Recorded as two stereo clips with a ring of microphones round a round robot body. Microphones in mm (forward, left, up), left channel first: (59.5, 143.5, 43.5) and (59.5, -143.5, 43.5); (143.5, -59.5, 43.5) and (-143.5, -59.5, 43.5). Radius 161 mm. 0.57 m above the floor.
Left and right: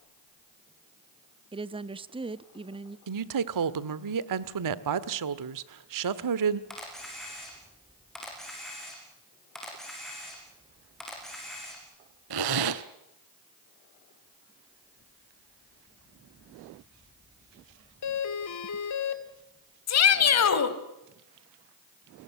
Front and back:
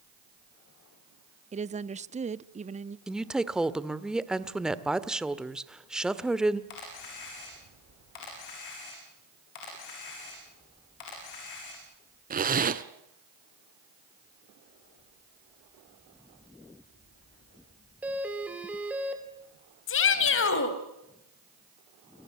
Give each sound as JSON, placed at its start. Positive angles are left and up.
{"t": 1.5, "sound": "a woman speaking", "azimuth_deg": -140, "distance_m": 0.9}
{"t": 3.1, "sound": "a woman speaking", "azimuth_deg": -90, "distance_m": 1.5}
{"t": 6.7, "sound": "a camera shutter", "azimuth_deg": 0, "distance_m": 9.5}
{"t": 12.3, "sound": "a zipper", "azimuth_deg": -115, "distance_m": 1.2}
{"t": 18.0, "sound": "a doorbell", "azimuth_deg": 95, "distance_m": 2.0}
{"t": 19.9, "sound": "a shout", "azimuth_deg": 55, "distance_m": 3.0}